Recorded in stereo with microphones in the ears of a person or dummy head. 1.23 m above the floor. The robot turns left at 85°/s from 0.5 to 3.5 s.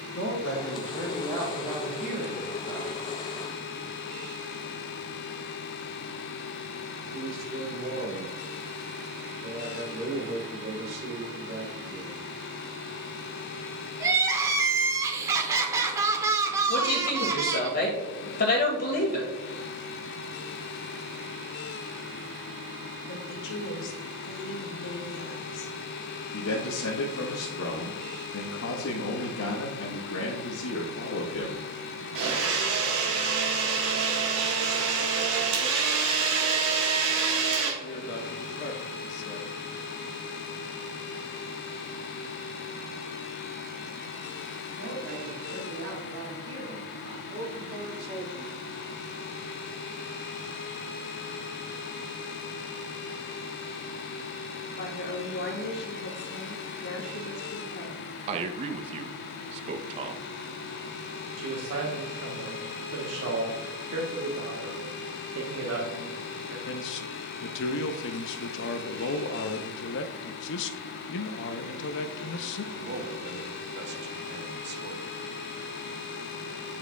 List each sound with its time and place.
0.1 s a man speaking: 100° left, 2 m; by 3.0 s 115° right, 2 m
7.1 s a man speaking: 70° right (ahead or behind), 3 m
14.0 s crying: 15° right (ahead or behind), 0.9 m
16.7 s a woman speaking: 45° left (ahead or behind), 2 m
23.1 s a woman speaking: 60° left (ahead or behind), 1.4 m
26.3 s a man speaking: 85° left, 1.0 m
32.1 s a blender: 70° right (ahead or behind), 1.4 m
37.8 s a man speaking: 65° left (ahead or behind), 0.8 m
44.8 s a man speaking: 80° right, 3 m
47.3 s a man speaking: 30° right (ahead or behind), 1.6 m
54.8 s a woman speaking: 50° left (ahead or behind), 1.0 m
58.3 s a man speaking: 30° right (ahead or behind), 0.7 m
61.4 s a man speaking: 75° right (ahead or behind), 1.2 m
66.7 s a man speaking: 65° left (ahead or behind), 0.7 m
72.8 s a man speaking: 55° right (ahead or behind), 1.0 m